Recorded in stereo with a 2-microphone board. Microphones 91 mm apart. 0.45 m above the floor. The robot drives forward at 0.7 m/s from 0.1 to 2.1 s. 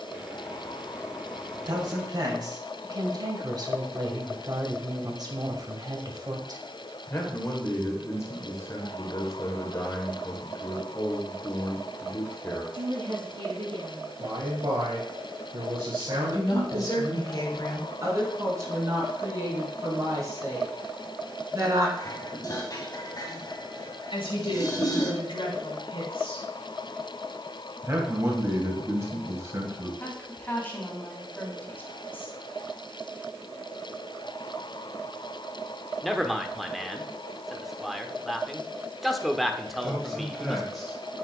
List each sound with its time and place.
1.5 s a man speaking: 50° right (ahead or behind), 2.5 m; by 2.6 s 45° right (ahead or behind), 3 m
2.8 s a woman speaking: 45° right (ahead or behind), 1.9 m
7.1 s a man speaking: 30° left (ahead or behind), 2.0 m
12.7 s a woman speaking: 65° right (ahead or behind), 5 m
14.2 s a man speaking: 65° right (ahead or behind), 2.5 m
16.3 s a woman speaking: 45° left (ahead or behind), 3.5 m
18.0 s a woman speaking: 40° right (ahead or behind), 4.5 m
22.0 s dishes clattering: 45° left (ahead or behind), 1.8 m
24.1 s a woman speaking: 75° left (ahead or behind), 4 m
27.8 s a man speaking: 35° right (ahead or behind), 2.5 m
30.0 s a woman speaking: 20° left (ahead or behind), 2.5 m
36.0 s a man speaking: centre (ahead or behind), 0.9 m
39.7 s a man speaking: centre (ahead or behind), 4.5 m